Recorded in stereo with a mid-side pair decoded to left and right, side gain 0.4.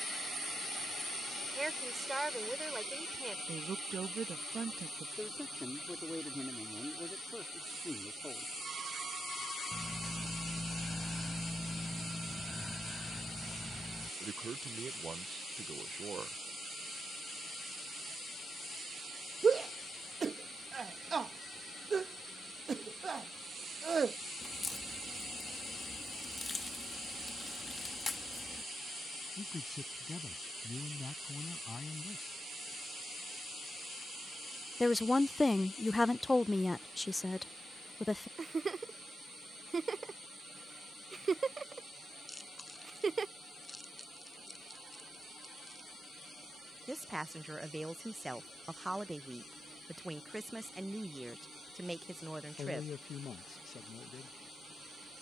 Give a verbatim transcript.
Hair can starve and wither like any plant. They looked over the front of the... The reception, which awaited him in England, was at first extremely cold. It occurred to me at once to go ashore. We could sit together. You in that corner, I in this. There is one thing you haven't told me yet, she said, with a... F- This passenger avails himself of holiday week between Christmas and New Year's to make his northern trip. Only a few months, said Mordred.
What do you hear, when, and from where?
1.6 s a woman speaking: 15° right
3.5 s a woman speaking: 50° right
5.2 s a man speaking: 15° left
9.7 s a microwave: 10° left
14.2 s a man speaking: 50° right
19.4 s a shout: 40° right
24.4 s a crack: 30° left
29.4 s a man speaking: 30° left
34.8 s a woman speaking: 20° left
38.4 s a giggle: 35° right
42.3 s chewing: 15° left
46.9 s a woman speaking: 10° right
52.6 s a man speaking: 55° left